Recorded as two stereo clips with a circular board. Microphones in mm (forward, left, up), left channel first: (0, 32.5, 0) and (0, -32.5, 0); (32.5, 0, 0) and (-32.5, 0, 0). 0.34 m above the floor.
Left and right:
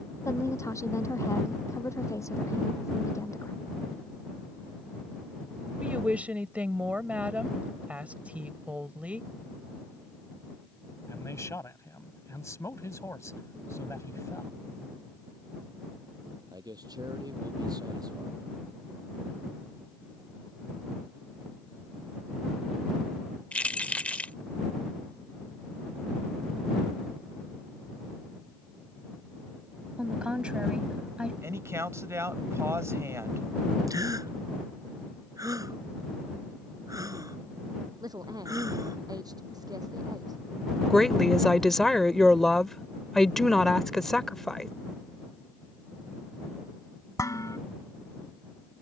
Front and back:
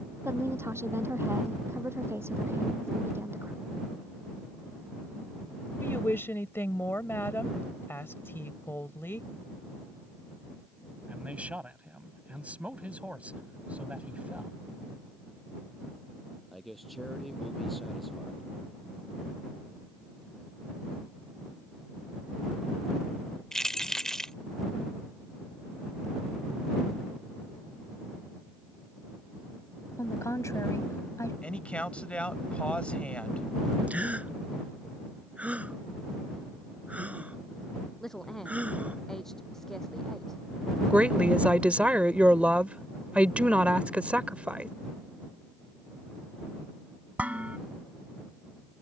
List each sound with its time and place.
0.2 s a woman speaking: 130° left
5.8 s a woman speaking: 30° right
11.1 s a man speaking: 115° left
16.5 s a man speaking: 90° right
23.5 s keys jangling: 70° left
30.0 s a woman speaking: 20° right
31.4 s a man speaking: 65° right
33.9 s a gasp: 110° right
38.0 s a woman speaking: 85° right
40.9 s a woman speaking: 170° left
47.2 s dishes clattering: 115° left